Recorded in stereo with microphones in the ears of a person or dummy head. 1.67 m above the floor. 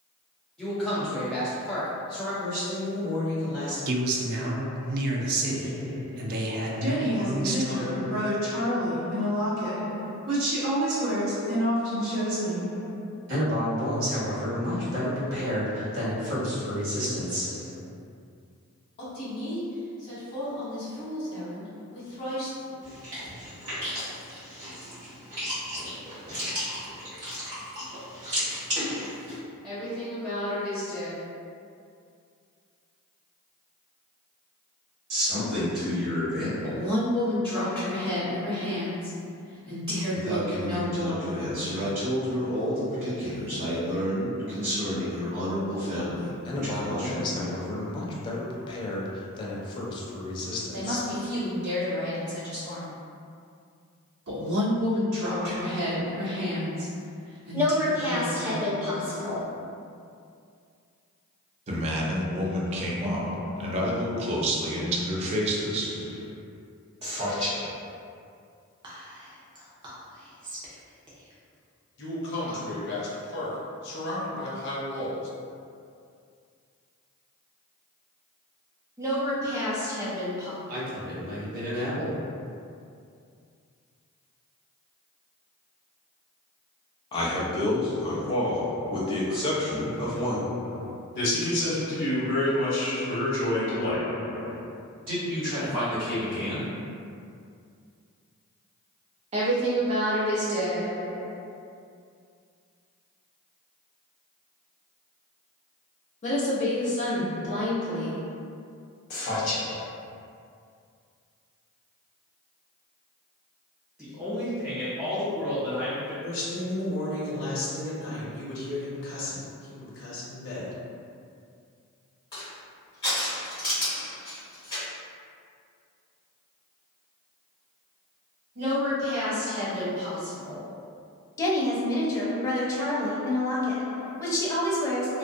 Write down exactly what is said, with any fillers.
You will come to a vast park. Start whistling in the morning and last. He was now near the city, and they had Jenny has a sister, brother Charlie, in a locket, which she always wears and often shows me. Annabelle was, however, much better prepared than at first for resistance. Ottigny set forth on this fool's errand with thrice. Everything about it is dead. Something to your event. One woman dropped her head in her hands and dared look at no one. Answer, I told her all the particulars I had learned concerning her honorable family. And Annabelle was, however, much better prepared than at first for resistance. There must be few who dare to ride in such a storm. But one woman dropped her head in her hands. No recast had been possible. The man and woman came up, and I looked closely into their faces. Fortune. I will always be with you. You will come to a vast park, surrounded by high walls. No repast had been possible. I thought it might have been an apple. I have built a wall, with the exception of one. This eased to you very much to her joy and delight. Didn't you try to find the cave again? Everything about it is dead. Let us obey the sun blindly. Fortune. The only thing in all the world that I know. First thing in the morning and last thing at night, you would hear him cussing. He would cuss in bed. No repast had been possible. Jenny has a miniature of Brother Charlie in a locket, which she always wears.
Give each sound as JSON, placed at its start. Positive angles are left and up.
{"t": 0.6, "sound": "a man speaking", "side_deg": 5, "distance_m": 0.9}
{"t": 2.4, "sound": "a woman speaking", "side_deg": -55, "distance_m": 1.0}
{"t": 3.9, "sound": "a man speaking", "side_deg": -55, "distance_m": 0.5}
{"t": 6.8, "sound": "a woman speaking", "side_deg": -65, "distance_m": 1.0}
{"t": 13.3, "sound": "a man speaking", "side_deg": -65, "distance_m": 1.1}
{"t": 19.0, "sound": "a woman speaking", "side_deg": 45, "distance_m": 0.9}
{"t": 22.8, "sound": "chewing", "side_deg": -35, "distance_m": 1.4}
{"t": 29.6, "sound": "a woman speaking", "side_deg": 15, "distance_m": 1.2}
{"t": 35.1, "sound": "a man speaking", "side_deg": -50, "distance_m": 1.0}
{"t": 36.6, "sound": "a woman speaking", "side_deg": -20, "distance_m": 0.8}
{"t": 40.1, "sound": "a man speaking", "side_deg": -60, "distance_m": 1.5}
{"t": 46.5, "sound": "a man speaking", "side_deg": 30, "distance_m": 0.5}
{"t": 50.6, "sound": "a woman speaking", "side_deg": -50, "distance_m": 0.9}
{"t": 54.3, "sound": "a woman speaking", "side_deg": -60, "distance_m": 1.1}
{"t": 57.5, "sound": "a woman speaking", "side_deg": -10, "distance_m": 0.7}
{"t": 61.7, "sound": "a man speaking", "side_deg": -35, "distance_m": 0.5}
{"t": 67.0, "sound": "a man speaking", "side_deg": -30, "distance_m": 0.8}
{"t": 68.8, "sound": "whispering", "side_deg": -25, "distance_m": 0.7}
{"t": 72.0, "sound": "a man speaking", "side_deg": 60, "distance_m": 0.8}
{"t": 79.0, "sound": "a woman speaking", "side_deg": -15, "distance_m": 0.6}
{"t": 80.7, "sound": "a man speaking", "side_deg": -55, "distance_m": 0.9}
{"t": 87.1, "sound": "a man speaking", "side_deg": 30, "distance_m": 0.6}
{"t": 91.2, "sound": "a man speaking", "side_deg": 55, "distance_m": 1.0}
{"t": 95.1, "sound": "a man speaking", "side_deg": -55, "distance_m": 1.3}
{"t": 99.3, "sound": "a woman speaking", "side_deg": -35, "distance_m": 0.5}
{"t": 106.2, "sound": "a woman speaking", "side_deg": 40, "distance_m": 0.6}
{"t": 109.1, "sound": "a man speaking", "side_deg": 40, "distance_m": 0.7}
{"t": 114.0, "sound": "a man speaking", "side_deg": -10, "distance_m": 0.5}
{"t": 116.2, "sound": "a woman speaking", "side_deg": 75, "distance_m": 0.8}
{"t": 122.3, "sound": "crushing", "side_deg": 25, "distance_m": 1.1}
{"t": 128.6, "sound": "a woman speaking", "side_deg": -55, "distance_m": 1.5}
{"t": 131.4, "sound": "a woman speaking", "side_deg": 20, "distance_m": 0.6}